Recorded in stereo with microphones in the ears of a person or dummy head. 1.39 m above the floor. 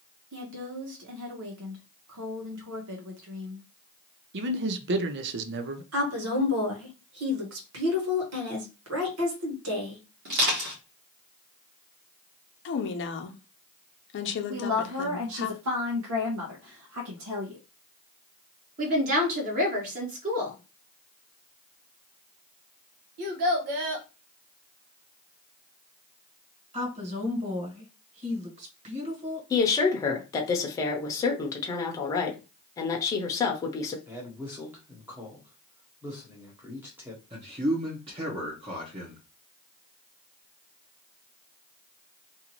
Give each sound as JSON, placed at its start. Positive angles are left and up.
{"t": 0.3, "sound": "a woman speaking", "side_deg": -65, "distance_m": 1.0}
{"t": 4.3, "sound": "a man speaking", "side_deg": -55, "distance_m": 0.6}
{"t": 5.9, "sound": "a woman speaking", "side_deg": -75, "distance_m": 1.5}
{"t": 10.2, "sound": "crushing", "side_deg": -60, "distance_m": 1.4}
{"t": 12.7, "sound": "a woman speaking", "side_deg": 60, "distance_m": 0.7}
{"t": 14.5, "sound": "a woman speaking", "side_deg": -75, "distance_m": 0.8}
{"t": 18.8, "sound": "a woman speaking", "side_deg": -40, "distance_m": 1.2}
{"t": 23.2, "sound": "a child speaking", "side_deg": -45, "distance_m": 0.6}
{"t": 26.7, "sound": "a woman speaking", "side_deg": -35, "distance_m": 1.6}
{"t": 29.5, "sound": "a woman speaking", "side_deg": 25, "distance_m": 0.7}
{"t": 34.1, "sound": "a man speaking", "side_deg": -15, "distance_m": 1.0}
{"t": 37.3, "sound": "a man speaking", "side_deg": -25, "distance_m": 0.8}